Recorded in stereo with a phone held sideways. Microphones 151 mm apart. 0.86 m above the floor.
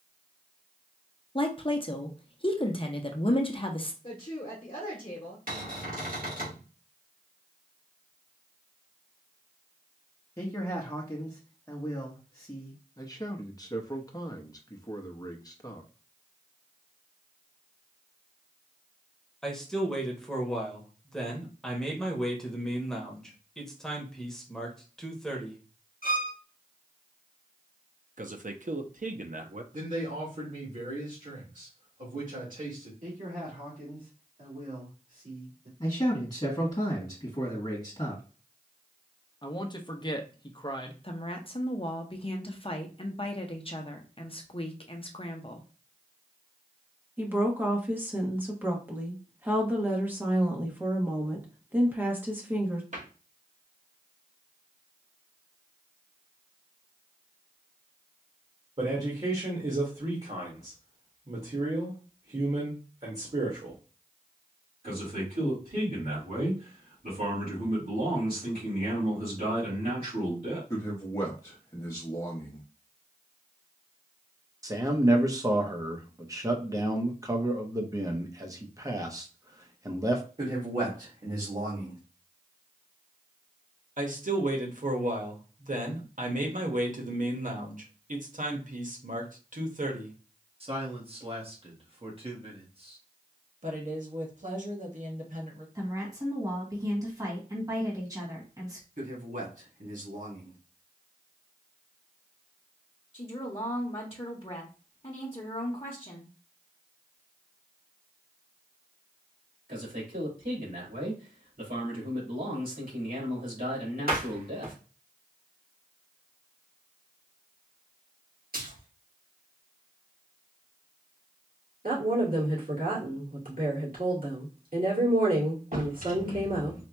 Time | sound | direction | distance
1.4 | a woman speaking | 35° left (ahead or behind) | 0.7 m
4.0 | a woman speaking | 40° left (ahead or behind) | 1.0 m
5.5 | a cupboard door | 70° right (ahead or behind) | 1.6 m
10.4 | a man speaking | 20° left (ahead or behind) | 0.8 m
13.0 | a man speaking | 25° left (ahead or behind) | 0.8 m
19.4 | a man speaking | 5° left (ahead or behind) | 1.0 m
26.0 | a violin | 70° right (ahead or behind) | 1.3 m
28.2 | a man speaking | 60° right (ahead or behind) | 0.6 m
29.7 | a man speaking | 60° right (ahead or behind) | 1.7 m
33.0 | a man speaking | 60° right (ahead or behind) | 2 m
35.8 | a man speaking | 30° left (ahead or behind) | 1.6 m
39.4 | a man speaking | 30° left (ahead or behind) | 0.7 m
41.0 | a woman speaking | 40° left (ahead or behind) | 0.6 m
47.2 | a woman speaking | 15° right (ahead or behind) | 1.0 m
52.9 | a cupboard door | 55° right (ahead or behind) | 1.2 m
58.8 | a man speaking | 45° right (ahead or behind) | 1.4 m
64.8 | a man speaking | 75° right (ahead or behind) | 2.5 m
70.7 | a man speaking | 20° left (ahead or behind) | 1.0 m
74.6 | a man speaking | 20° right (ahead or behind) | 0.8 m
80.4 | a man speaking | 45° right (ahead or behind) | 1.5 m
84.0 | a man speaking | 60° right (ahead or behind) | 1.0 m
90.6 | a man speaking | 40° right (ahead or behind) | 1.2 m
93.6 | a woman speaking | 55° right (ahead or behind) | 1.2 m
95.8 | a woman speaking | 25° right (ahead or behind) | 1.5 m
99.0 | a man speaking | 65° right (ahead or behind) | 1.6 m
103.1 | a woman speaking | 35° left (ahead or behind) | 0.8 m
109.7 | a man speaking | 70° right (ahead or behind) | 2.5 m
114.1 | a door slam | 75° right (ahead or behind) | 2 m
118.5 | a splash | 70° right (ahead or behind) | 1.5 m
121.8 | a woman speaking | 70° right (ahead or behind) | 2 m
125.7 | a drawer | 70° right (ahead or behind) | 2.5 m